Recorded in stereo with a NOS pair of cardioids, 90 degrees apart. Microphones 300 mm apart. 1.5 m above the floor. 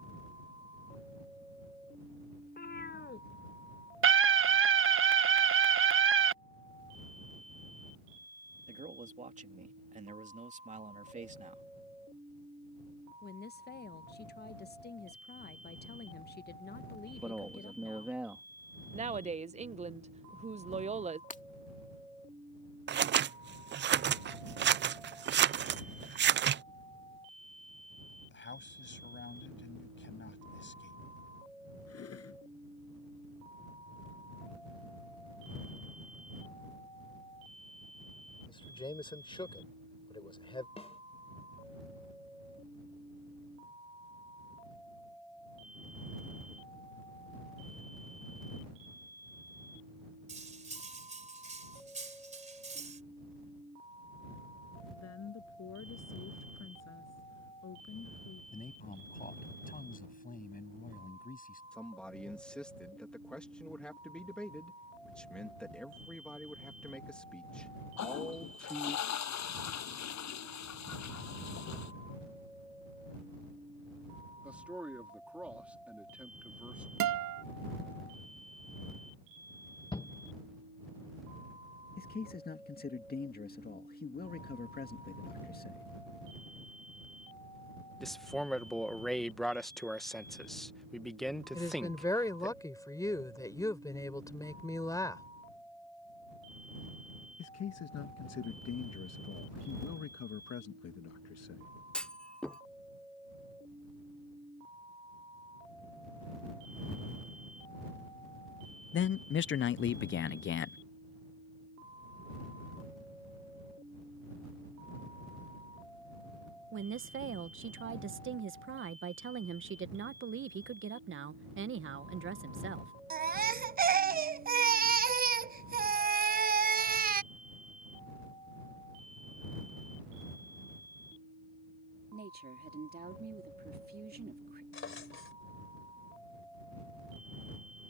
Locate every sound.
2.4 s a cat meowing: 30° left; by 5.0 s 40° left
4.0 s a scream: 40° right
8.7 s a man speaking: 25° right
13.2 s a woman speaking: 35° left
17.2 s a man speaking: 5° right
18.9 s a woman speaking: 25° right
21.3 s breaking glass: 25° left
22.9 s scissors: 35° right
28.3 s a man speaking: 40° left
31.9 s a drawer: 55° left
38.5 s a man speaking: 15° left
40.8 s a snare drum: 20° left
50.3 s cutlery clinking: 25° right
55.0 s a woman speaking: 55° left
58.5 s a man speaking: 30° left
61.7 s a man speaking: 5° left
68.0 s a toilet flushing: 65° left
74.4 s a man speaking: 5° right
77.0 s a guitar: 70° right
79.9 s a shout: 15° left
82.0 s a man speaking: 30° left
88.0 s a man speaking: straight ahead
91.5 s a woman speaking: 10° left
97.4 s a man speaking: 60° left
101.9 s a clunk: 5° left
108.9 s a man speaking: 40° left
116.7 s a woman speaking: 40° right
123.1 s a baby crying: 30° right
132.1 s a woman speaking: 30° right
134.7 s a drawer: 45° left